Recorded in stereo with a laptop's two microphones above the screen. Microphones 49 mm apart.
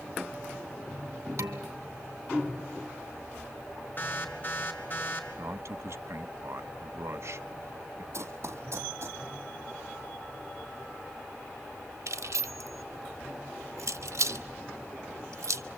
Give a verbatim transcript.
John took his paint pot and brush.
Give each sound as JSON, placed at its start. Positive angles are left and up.
{"t": 1.4, "sound": "dishes clattering", "side_deg": -75, "distance_m": 2.5}
{"t": 4.0, "sound": "an alarm", "side_deg": 40, "distance_m": 4.5}
{"t": 5.4, "sound": "a man speaking", "side_deg": -60, "distance_m": 1.3}
{"t": 8.1, "sound": "running footsteps", "side_deg": -60, "distance_m": 2.0}
{"t": 12.1, "sound": "keys jangling", "side_deg": -75, "distance_m": 0.8}